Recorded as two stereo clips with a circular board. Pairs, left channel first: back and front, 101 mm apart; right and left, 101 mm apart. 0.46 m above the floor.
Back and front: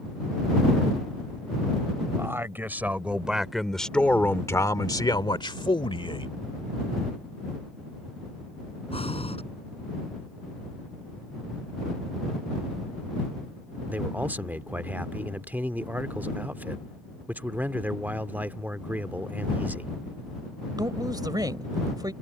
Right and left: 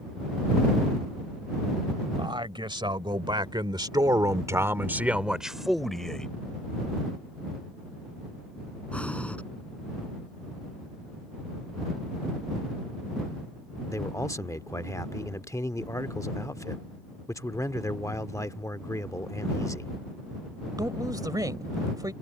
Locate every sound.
2.2 s a man speaking: 60° left; by 6.3 s 170° right
8.9 s breathing: 170° right
13.9 s a man speaking: 60° right
20.8 s a woman speaking: 45° left